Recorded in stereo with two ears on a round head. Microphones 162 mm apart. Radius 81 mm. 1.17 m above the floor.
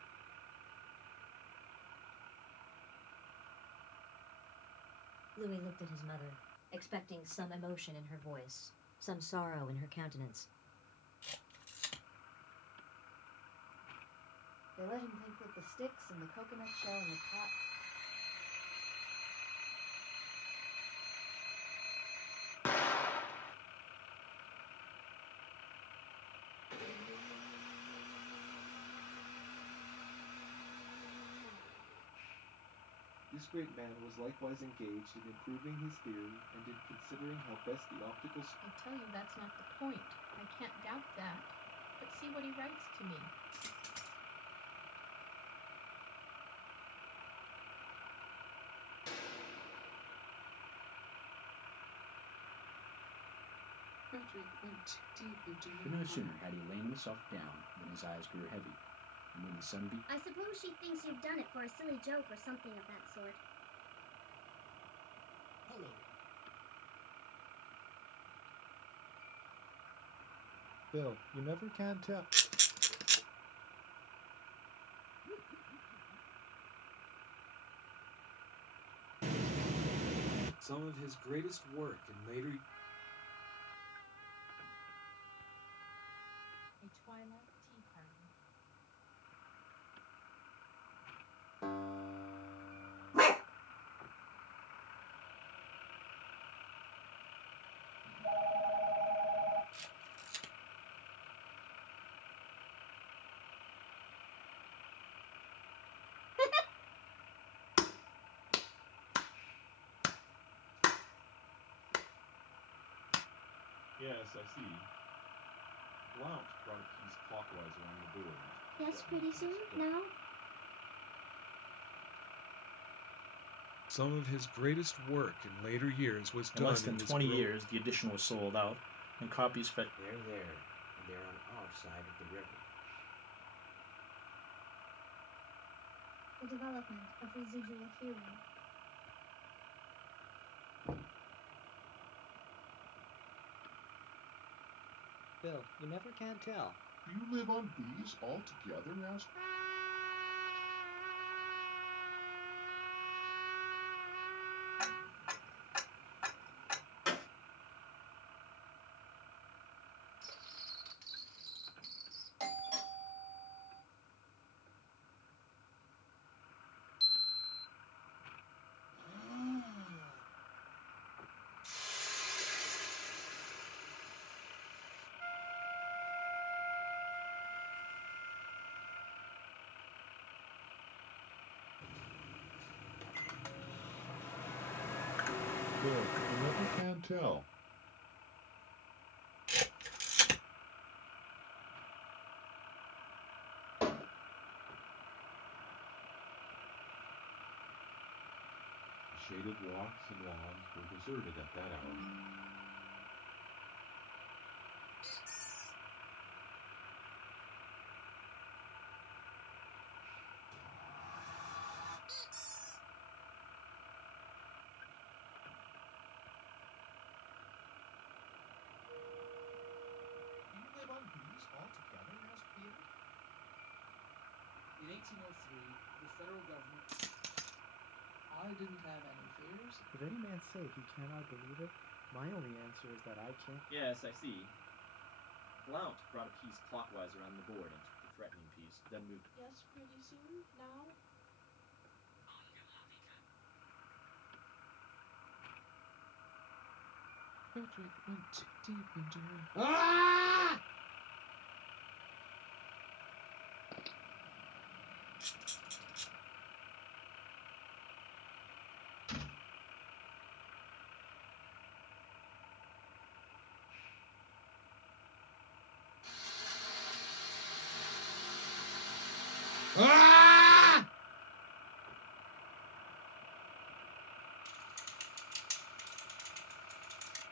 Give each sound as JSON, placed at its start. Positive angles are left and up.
{"t": 5.4, "sound": "a woman speaking", "side_deg": -15, "distance_m": 3.0}
{"t": 11.2, "sound": "a camera shutter", "side_deg": 10, "distance_m": 1.6}
{"t": 14.8, "sound": "a woman speaking", "side_deg": -10, "distance_m": 2.5}
{"t": 16.6, "sound": "a phone ringing", "side_deg": -25, "distance_m": 3.0}
{"t": 22.6, "sound": "an explosion", "side_deg": 10, "distance_m": 0.5}
{"t": 26.7, "sound": "a blender", "side_deg": -25, "distance_m": 3.0}
{"t": 33.3, "sound": "a man speaking", "side_deg": -25, "distance_m": 1.8}
{"t": 38.6, "sound": "a woman speaking", "side_deg": -5, "distance_m": 2.0}
{"t": 43.5, "sound": "a dropped coin", "side_deg": -20, "distance_m": 4.0}
{"t": 49.1, "sound": "a gunshot", "side_deg": 25, "distance_m": 1.3}
{"t": 54.1, "sound": "a woman speaking", "side_deg": 0, "distance_m": 4.0}
{"t": 55.8, "sound": "a man speaking", "side_deg": -20, "distance_m": 1.0}
{"t": 60.1, "sound": "a woman speaking", "side_deg": -55, "distance_m": 1.0}
{"t": 65.7, "sound": "a man speaking", "side_deg": 15, "distance_m": 2.0}
{"t": 70.9, "sound": "a man speaking", "side_deg": -20, "distance_m": 0.7}
{"t": 72.3, "sound": "a camera shutter", "side_deg": -60, "distance_m": 0.5}
{"t": 75.2, "sound": "laughter", "side_deg": -20, "distance_m": 3.0}
{"t": 79.2, "sound": "a hiss", "side_deg": -40, "distance_m": 0.6}
{"t": 80.6, "sound": "a man speaking", "side_deg": -20, "distance_m": 2.5}
{"t": 82.7, "sound": "a trumpet", "side_deg": -20, "distance_m": 4.0}
{"t": 86.8, "sound": "a woman speaking", "side_deg": -20, "distance_m": 3.5}
{"t": 91.6, "sound": "a guitar", "side_deg": 0, "distance_m": 1.3}
{"t": 93.1, "sound": "a dog barking", "side_deg": 5, "distance_m": 3.5}
{"t": 98.0, "sound": "a phone ringing", "side_deg": -70, "distance_m": 0.9}
{"t": 99.7, "sound": "a camera shutter", "side_deg": -50, "distance_m": 0.8}
{"t": 106.4, "sound": "a giggle", "side_deg": -5, "distance_m": 1.2}
{"t": 107.8, "sound": "a clap", "side_deg": 65, "distance_m": 0.6}
{"t": 114.0, "sound": "a man speaking", "side_deg": -25, "distance_m": 3.0}
{"t": 118.8, "sound": "a woman speaking", "side_deg": -60, "distance_m": 0.6}
{"t": 123.9, "sound": "a man speaking", "side_deg": 65, "distance_m": 0.6}
{"t": 126.5, "sound": "a man speaking", "side_deg": -15, "distance_m": 0.9}
{"t": 130.0, "sound": "a man speaking", "side_deg": -15, "distance_m": 2.0}
{"t": 136.4, "sound": "a woman speaking", "side_deg": -15, "distance_m": 3.0}
{"t": 140.8, "sound": "knocking", "side_deg": -15, "distance_m": 0.8}
{"t": 145.4, "sound": "a man speaking", "side_deg": 40, "distance_m": 0.6}
{"t": 147.1, "sound": "a man speaking", "side_deg": -30, "distance_m": 1.3}
{"t": 149.3, "sound": "a trumpet", "side_deg": -45, "distance_m": 0.5}
{"t": 154.8, "sound": "ticking", "side_deg": -10, "distance_m": 1.5}
{"t": 157.1, "sound": "a gunshot", "side_deg": 0, "distance_m": 3.5}
{"t": 160.2, "sound": "cutlery clinking", "side_deg": -50, "distance_m": 1.0}
{"t": 162.4, "sound": "a doorbell", "side_deg": -35, "distance_m": 1.6}
{"t": 167.0, "sound": "a chime", "side_deg": 0, "distance_m": 1.0}
{"t": 168.9, "sound": "a blender", "side_deg": -30, "distance_m": 3.0}
{"t": 171.6, "sound": "a hiss", "side_deg": 0, "distance_m": 1.5}
{"t": 175.2, "sound": "a flute", "side_deg": -50, "distance_m": 1.1}
{"t": 181.8, "sound": "a microwave", "side_deg": 15, "distance_m": 0.6}
{"t": 185.8, "sound": "a man speaking", "side_deg": -40, "distance_m": 1.0}
{"t": 189.5, "sound": "a camera shutter", "side_deg": -45, "distance_m": 1.2}
{"t": 193.8, "sound": "hammering", "side_deg": -15, "distance_m": 4.0}
{"t": 199.1, "sound": "a man speaking", "side_deg": 10, "distance_m": 2.5}
{"t": 201.8, "sound": "a ringtone", "side_deg": -30, "distance_m": 2.5}
{"t": 205.0, "sound": "a squeak", "side_deg": 10, "distance_m": 1.1}
{"t": 210.5, "sound": "a sliding door", "side_deg": -30, "distance_m": 3.0}
{"t": 212.1, "sound": "a squeak", "side_deg": -25, "distance_m": 0.7}
{"t": 218.9, "sound": "a flute", "side_deg": 0, "distance_m": 4.0}
{"t": 220.5, "sound": "a man speaking", "side_deg": -20, "distance_m": 4.5}
{"t": 224.8, "sound": "a man speaking", "side_deg": -15, "distance_m": 2.5}
{"t": 226.9, "sound": "a dropped coin", "side_deg": -35, "distance_m": 0.5}
{"t": 228.3, "sound": "a woman speaking", "side_deg": -35, "distance_m": 2.0}
{"t": 229.9, "sound": "a man speaking", "side_deg": -10, "distance_m": 0.7}
{"t": 233.7, "sound": "a man speaking", "side_deg": 10, "distance_m": 2.5}
{"t": 239.3, "sound": "a woman speaking", "side_deg": 0, "distance_m": 4.0}
{"t": 242.3, "sound": "whispering", "side_deg": -20, "distance_m": 4.0}
{"t": 247.6, "sound": "a woman speaking", "side_deg": -35, "distance_m": 0.7}
{"t": 249.6, "sound": "a scream", "side_deg": -5, "distance_m": 1.4}
{"t": 253.7, "sound": "breathing", "side_deg": 15, "distance_m": 1.5}
{"t": 255.2, "sound": "a camera shutter", "side_deg": -5, "distance_m": 3.0}
{"t": 259.1, "sound": "a door slam", "side_deg": -25, "distance_m": 4.0}
{"t": 266.0, "sound": "sawing", "side_deg": -20, "distance_m": 3.0}
{"t": 269.8, "sound": "a scream", "side_deg": -60, "distance_m": 1.4}
{"t": 274.4, "sound": "typing on a keyboard", "side_deg": -20, "distance_m": 2.5}